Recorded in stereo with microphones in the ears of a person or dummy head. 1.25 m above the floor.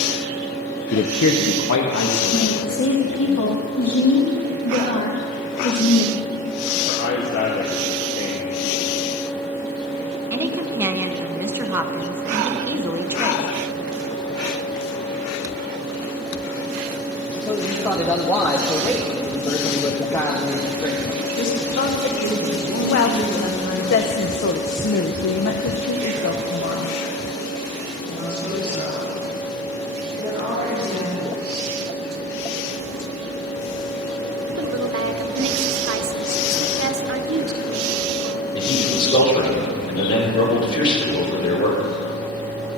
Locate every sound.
0.9 s a man speaking: 40° left (ahead or behind), 0.5 m; by 3.3 s 80° left, 3 m
2.3 s a woman speaking: 40° left (ahead or behind), 1.2 m
6.9 s a man speaking: 40° left (ahead or behind), 1.0 m
10.3 s a woman speaking: 10° right (ahead or behind), 0.8 m
17.3 s a man speaking: 5° left (ahead or behind), 1.0 m
21.4 s a woman speaking: 55° left (ahead or behind), 1.7 m
22.9 s a woman speaking: 50° left (ahead or behind), 0.7 m
25.2 s a woman speaking: 70° left (ahead or behind), 0.9 m
28.0 s a woman speaking: 30° right (ahead or behind), 3.5 m
34.6 s a woman speaking: 70° right (ahead or behind), 0.9 m
38.5 s a man speaking: 35° left (ahead or behind), 4 m